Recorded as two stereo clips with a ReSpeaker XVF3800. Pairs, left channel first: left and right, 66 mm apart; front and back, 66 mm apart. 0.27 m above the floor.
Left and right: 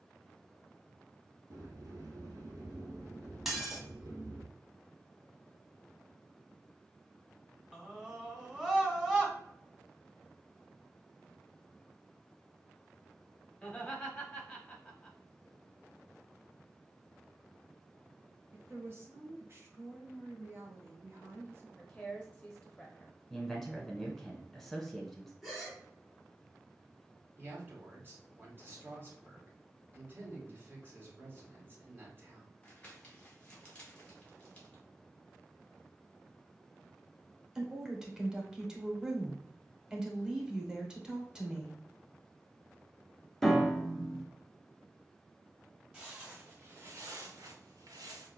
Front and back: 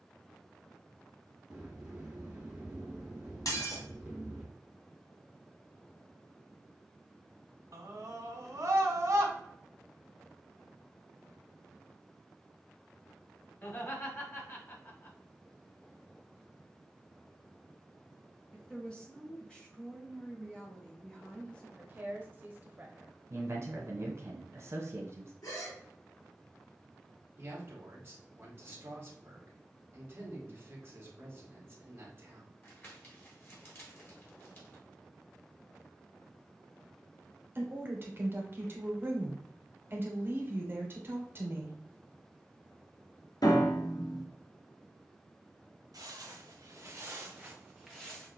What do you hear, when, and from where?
1.5 s a sliding door: 110° right, 1.8 m
3.5 s dishes clattering: straight ahead, 1.1 m
7.7 s a scream: 160° right, 1.8 m
13.6 s laughter: 25° left, 1.4 m
18.5 s a woman speaking: 70° right, 1.3 m
21.8 s a woman speaking: 165° left, 1.0 m
23.3 s a man speaking: 175° left, 1.3 m
25.4 s a gasp: straight ahead, 2 m
27.4 s a man speaking: 135° right, 1.8 m
32.6 s crumpling: 30° left, 1.8 m
37.5 s a woman speaking: 160° right, 1.1 m
43.4 s a piano: 5° left, 0.9 m
45.9 s footsteps: 160° right, 1.5 m; by 48.3 s 80° right, 1.4 m